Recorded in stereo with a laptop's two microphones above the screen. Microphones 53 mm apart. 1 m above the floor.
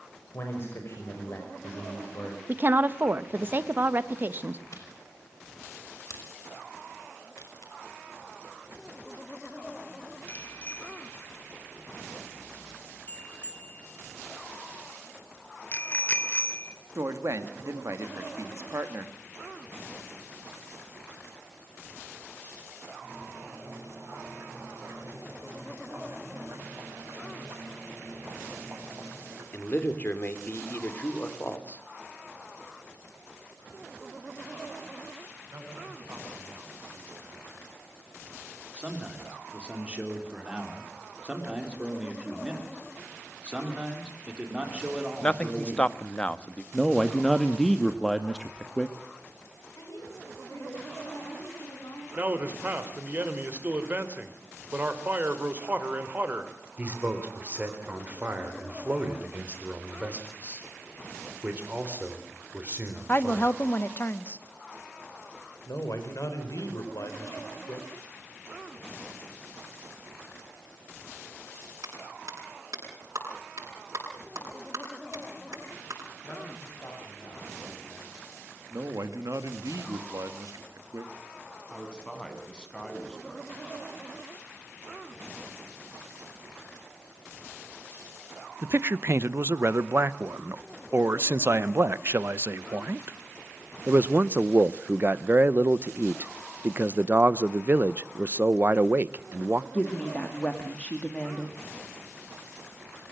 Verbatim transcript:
One inscription that he left containing these words: "We cannot afford, for the sake of our reputations." Thord went and invited her to be his partner. Literature may be either true or false. Sometimes the sun showed for an hour, sometimes for only a few minutes. Sometimes it did not show at all. Nothing can stop them now, said the... No, I do not indeed, replied Mister Pickwick. Now it has passed and the enemy is still advancing, but our fire grows hotter and hotter. These boats were set on fire and floated against the Roman vessels, which also were soon on fire. I will help him when it turns. No, I do not indeed, replied Mister Pickwick. No, I do not indeed, replied Mister Pickwick. Outside, the sky was dark. The picture painted was a rather black one, or since I am black, shall I say white? There was once a wolf who got very little to eat because the dogs of the village were so wide awake and walked. Give me that weapon, she demanded.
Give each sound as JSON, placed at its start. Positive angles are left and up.
{"t": 0.3, "sound": "a man speaking", "side_deg": 50, "distance_m": 5.5}
{"t": 2.5, "sound": "a woman speaking", "side_deg": -40, "distance_m": 1.4}
{"t": 4.7, "sound": "a camera shutter", "side_deg": 65, "distance_m": 6.0}
{"t": 10.3, "sound": "a bicycle bell", "side_deg": 35, "distance_m": 2.5}
{"t": 16.9, "sound": "a woman speaking", "side_deg": -60, "distance_m": 2.0}
{"t": 23.0, "sound": "boiling", "side_deg": -55, "distance_m": 7.0}
{"t": 29.5, "sound": "a man speaking", "side_deg": 35, "distance_m": 3.0}
{"t": 35.5, "sound": "a man speaking", "side_deg": -45, "distance_m": 8.0}
{"t": 38.8, "sound": "a man speaking", "side_deg": -20, "distance_m": 3.5}
{"t": 45.2, "sound": "a man speaking", "side_deg": 25, "distance_m": 1.2}
{"t": 46.7, "sound": "a man speaking", "side_deg": 5, "distance_m": 1.3}
{"t": 49.8, "sound": "a woman speaking", "side_deg": 80, "distance_m": 9.5}
{"t": 52.1, "sound": "a man speaking", "side_deg": -35, "distance_m": 3.5}
{"t": 56.8, "sound": "a man speaking", "side_deg": -30, "distance_m": 3.5}
{"t": 63.1, "sound": "a woman speaking", "side_deg": 40, "distance_m": 0.8}
{"t": 65.7, "sound": "a man speaking", "side_deg": 65, "distance_m": 4.0}
{"t": 71.8, "sound": "a clap", "side_deg": -70, "distance_m": 9.5}
{"t": 76.2, "sound": "a man speaking", "side_deg": 45, "distance_m": 8.0}
{"t": 78.7, "sound": "a man speaking", "side_deg": -70, "distance_m": 2.0}
{"t": 81.7, "sound": "a man speaking", "side_deg": 15, "distance_m": 7.5}
{"t": 88.6, "sound": "a man speaking", "side_deg": -50, "distance_m": 0.6}
{"t": 93.9, "sound": "a man speaking", "side_deg": -40, "distance_m": 0.6}
{"t": 99.7, "sound": "a woman speaking", "side_deg": 25, "distance_m": 2.0}